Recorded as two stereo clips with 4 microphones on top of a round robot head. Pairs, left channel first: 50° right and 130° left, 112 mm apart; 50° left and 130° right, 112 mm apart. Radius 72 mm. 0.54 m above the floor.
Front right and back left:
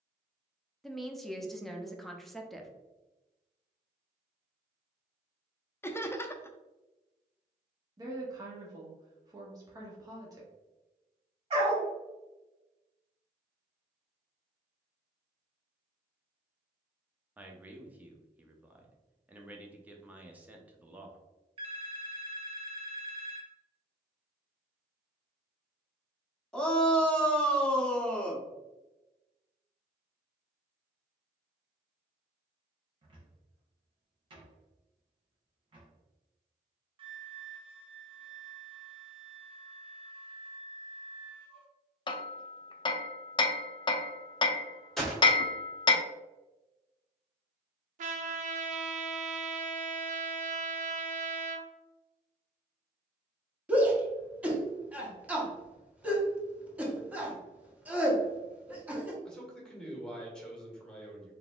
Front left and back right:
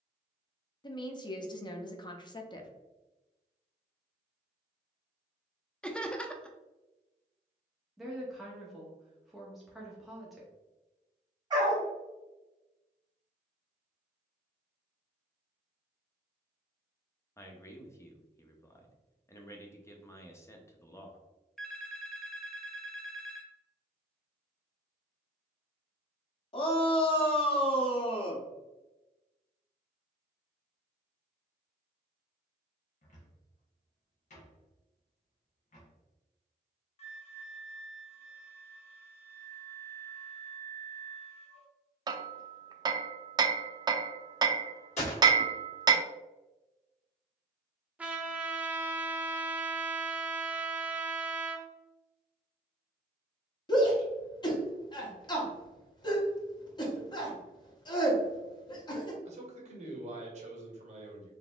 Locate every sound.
0.8 s a woman speaking: 35° left, 0.7 m
5.8 s laughter: 20° right, 0.6 m
8.0 s a woman speaking: 145° left, 1.0 m
11.5 s a dog barking: 170° left, 1.7 m
17.4 s a man speaking: 70° left, 0.7 m
21.6 s a phone ringing: 135° left, 0.9 m
26.5 s a shout: 30° left, 1.0 m
33.0 s a cupboard door: 80° left, 1.5 m
37.0 s a flute: 85° left, 0.7 m
42.1 s hammering: 80° right, 0.5 m
45.0 s a gunshot: 35° left, 1.9 m
48.0 s a trumpet: 150° left, 0.6 m
53.7 s a shout: 60° left, 1.3 m
59.2 s a man speaking: 135° right, 1.4 m